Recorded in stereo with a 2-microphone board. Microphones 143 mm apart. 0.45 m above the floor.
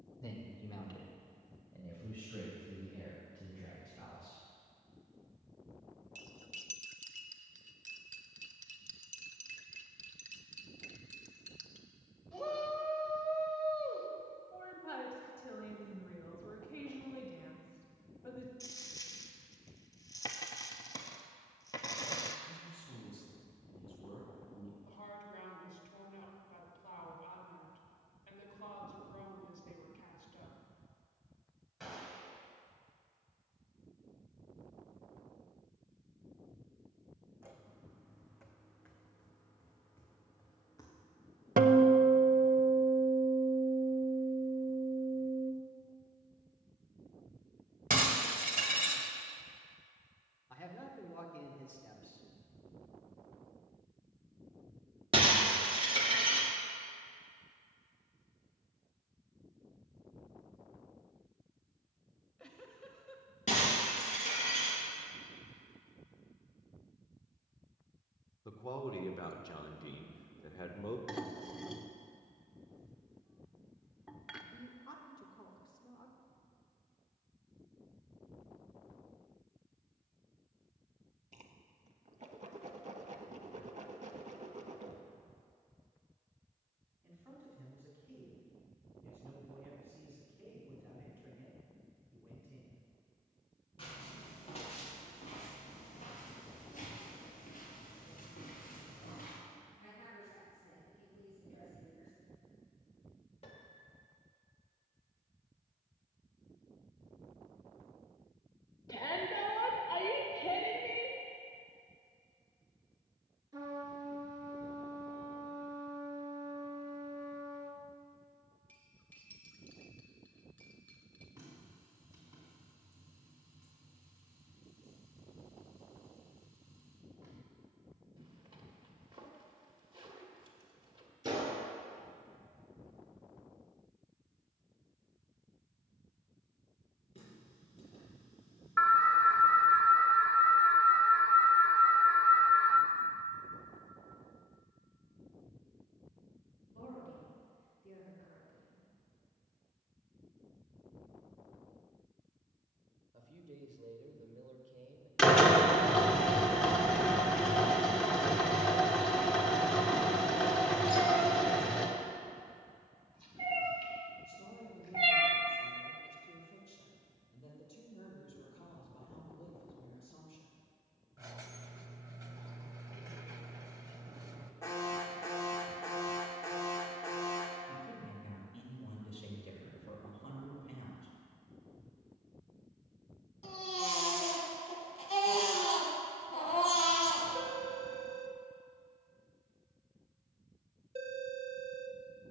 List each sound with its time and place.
0.2 s a man speaking: 25° left (ahead or behind), 1.4 m; by 4.4 s 5° left (ahead or behind), 5 m
6.2 s cutlery clinking: 55° right (ahead or behind), 0.6 m
12.3 s a shout: 5° left (ahead or behind), 1.8 m
14.5 s a woman speaking: 15° left (ahead or behind), 2 m
18.6 s a dropped coin: 25° left (ahead or behind), 0.7 m
22.5 s a man speaking: 40° left (ahead or behind), 3.5 m
24.9 s a woman speaking: 70° left (ahead or behind), 2 m
31.8 s a gunshot: centre (ahead or behind), 1.8 m
37.4 s footsteps: 15° right (ahead or behind), 1.3 m; by 42.5 s 30° left (ahead or behind), 3.5 m
41.6 s a guitar: 70° right (ahead or behind), 0.5 m
47.9 s breaking glass: 70° right (ahead or behind), 1.3 m
50.5 s a man speaking: 15° left (ahead or behind), 1.3 m
55.1 s breaking glass: 40° right (ahead or behind), 1.6 m
62.1 s a giggle: 5° left (ahead or behind), 1.0 m
63.5 s breaking glass: 60° left (ahead or behind), 3 m
68.5 s a man speaking: 30° left (ahead or behind), 0.8 m
71.1 s dishes clattering: 5° right (ahead or behind), 0.7 m
74.5 s a woman speaking: 30° left (ahead or behind), 1.2 m
81.3 s a whoosh: 55° right (ahead or behind), 0.7 m
87.0 s a man speaking: 15° right (ahead or behind), 4 m
93.8 s footsteps: 35° left (ahead or behind), 3.5 m; by 99.4 s 80° left, 4.5 m
99.8 s a woman speaking: 50° left (ahead or behind), 3.5 m
103.4 s a piano: 45° left (ahead or behind), 1.2 m
108.9 s a shout: 30° left (ahead or behind), 1.1 m
113.5 s a trumpet: 30° right (ahead or behind), 1.5 m
118.7 s cutlery clinking: 10° left (ahead or behind), 1.1 m
121.4 s a running tap: 20° right (ahead or behind), 3 m
128.2 s a zipper: 35° right (ahead or behind), 1.4 m
131.2 s a gunshot: 30° right (ahead or behind), 2.5 m
137.2 s a running tap: 45° left (ahead or behind), 4 m
138.8 s an alarm: 10° left (ahead or behind), 1.2 m
146.7 s a woman speaking: 65° left (ahead or behind), 4 m
153.1 s a man speaking: 55° right (ahead or behind), 1.3 m
155.2 s a drill: 5° left (ahead or behind), 1.3 m
160.9 s a cat meowing: 35° right (ahead or behind), 2 m
164.2 s a woman speaking: 45° left (ahead or behind), 1.8 m
171.2 s a squeak: 25° right (ahead or behind), 0.6 m
174.6 s an alarm: 25° left (ahead or behind), 1.2 m
177.7 s a man speaking: 50° left (ahead or behind), 2.5 m
183.4 s a baby crying: 50° left (ahead or behind), 1.8 m
187.3 s a phone ringing: 40° right (ahead or behind), 0.7 m